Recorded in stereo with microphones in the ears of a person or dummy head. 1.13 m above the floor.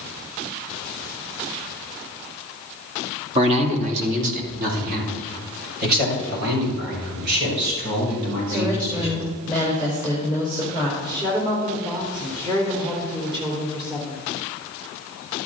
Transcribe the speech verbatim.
For an agonizing instant, nothing happened, except that the landing party from the ship strolled into my range of vision. Manifested no surprise. Shut him up in a box and carry them home to the children for supper.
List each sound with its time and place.
3.4 s a man speaking: 30° right (ahead or behind), 2 m; by 9.2 s 65° right (ahead or behind), 8.5 m
8.5 s a woman speaking: 20° right (ahead or behind), 4 m
11.0 s a woman speaking: 25° right (ahead or behind), 3.5 m